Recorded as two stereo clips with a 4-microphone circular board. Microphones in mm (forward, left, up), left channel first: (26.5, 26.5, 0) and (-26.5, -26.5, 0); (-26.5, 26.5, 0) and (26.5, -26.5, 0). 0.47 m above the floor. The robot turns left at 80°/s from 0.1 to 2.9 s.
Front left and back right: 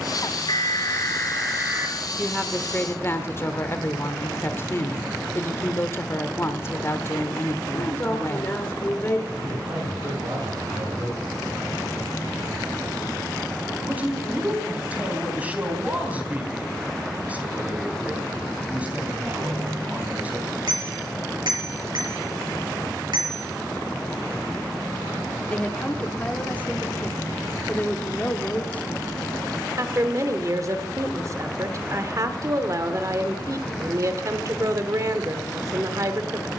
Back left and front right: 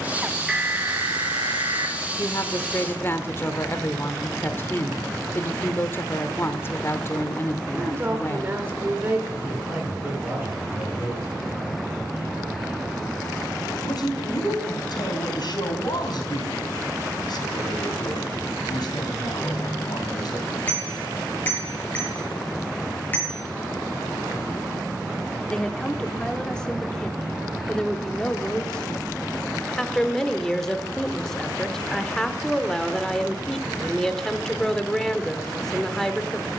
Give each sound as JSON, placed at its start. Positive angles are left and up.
{"t": 0.5, "sound": "an alarm", "azimuth_deg": 35, "distance_m": 3.0}
{"t": 2.2, "sound": "a woman speaking", "azimuth_deg": 145, "distance_m": 1.1}
{"t": 7.7, "sound": "a woman speaking", "azimuth_deg": 0, "distance_m": 1.4}
{"t": 9.4, "sound": "a man speaking", "azimuth_deg": -105, "distance_m": 5.5}
{"t": 13.8, "sound": "a man speaking", "azimuth_deg": 155, "distance_m": 3.5}
{"t": 19.4, "sound": "a bicycle bell", "azimuth_deg": -160, "distance_m": 6.5}
{"t": 25.5, "sound": "a woman speaking", "azimuth_deg": 75, "distance_m": 1.1}
{"t": 29.8, "sound": "a woman speaking", "azimuth_deg": -145, "distance_m": 1.1}